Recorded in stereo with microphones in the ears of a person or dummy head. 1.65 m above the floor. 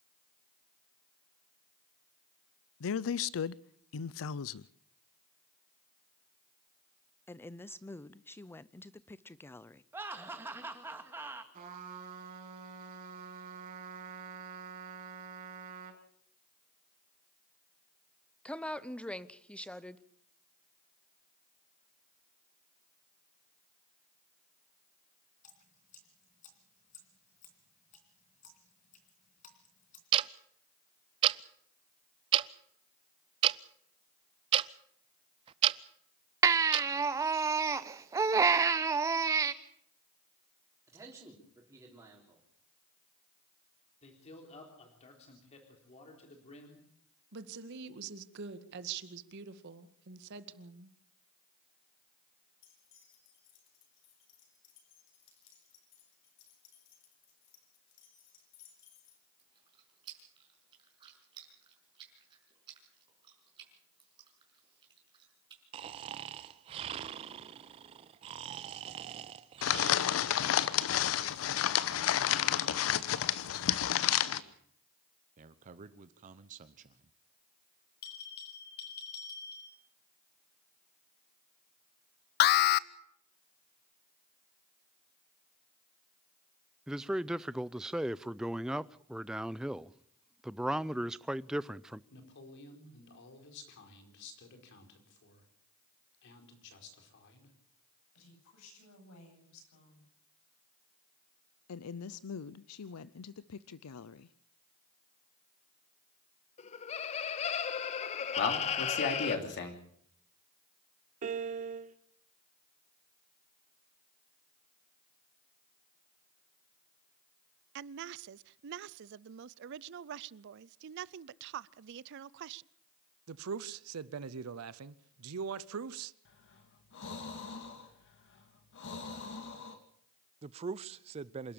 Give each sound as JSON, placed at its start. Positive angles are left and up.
{"t": 2.8, "sound": "a man speaking", "side_deg": 65, "distance_m": 0.6}
{"t": 7.3, "sound": "a woman speaking", "side_deg": 10, "distance_m": 0.6}
{"t": 9.9, "sound": "laughter", "side_deg": -10, "distance_m": 2.0}
{"t": 11.5, "sound": "a trumpet", "side_deg": -40, "distance_m": 5.0}
{"t": 18.4, "sound": "a woman speaking", "side_deg": 5, "distance_m": 0.9}
{"t": 25.4, "sound": "dripping", "side_deg": 40, "distance_m": 3.0}
{"t": 30.1, "sound": "ticking", "side_deg": -30, "distance_m": 0.6}
{"t": 36.4, "sound": "a baby crying", "side_deg": -15, "distance_m": 0.7}
{"t": 40.9, "sound": "a man speaking", "side_deg": -15, "distance_m": 4.0}
{"t": 44.0, "sound": "a man speaking", "side_deg": 35, "distance_m": 3.5}
{"t": 47.3, "sound": "a woman speaking", "side_deg": -60, "distance_m": 2.0}
{"t": 52.6, "sound": "keys jangling", "side_deg": 65, "distance_m": 6.5}
{"t": 59.4, "sound": "chewing", "side_deg": -25, "distance_m": 5.5}
{"t": 65.7, "sound": "snoring", "side_deg": -30, "distance_m": 0.9}
{"t": 69.6, "sound": "crumpling", "side_deg": 70, "distance_m": 0.9}
{"t": 75.4, "sound": "a man speaking", "side_deg": -40, "distance_m": 1.0}
{"t": 78.0, "sound": "a bell", "side_deg": 50, "distance_m": 7.5}
{"t": 82.4, "sound": "an alarm", "side_deg": 55, "distance_m": 0.7}
{"t": 86.9, "sound": "a man speaking", "side_deg": -5, "distance_m": 0.6}
{"t": 92.1, "sound": "a man speaking", "side_deg": 65, "distance_m": 5.0}
{"t": 98.2, "sound": "a woman speaking", "side_deg": 80, "distance_m": 9.5}
{"t": 101.7, "sound": "a woman speaking", "side_deg": 85, "distance_m": 0.7}
{"t": 106.6, "sound": "laughter", "side_deg": 35, "distance_m": 1.5}
{"t": 108.4, "sound": "a man speaking", "side_deg": 60, "distance_m": 3.5}
{"t": 111.2, "sound": "a piano", "side_deg": -40, "distance_m": 1.1}
{"t": 117.8, "sound": "a woman speaking", "side_deg": -60, "distance_m": 0.6}
{"t": 123.3, "sound": "a man speaking", "side_deg": -85, "distance_m": 0.8}
{"t": 126.2, "sound": "breathing", "side_deg": 60, "distance_m": 2.5}
{"t": 130.4, "sound": "a man speaking", "side_deg": -35, "distance_m": 0.6}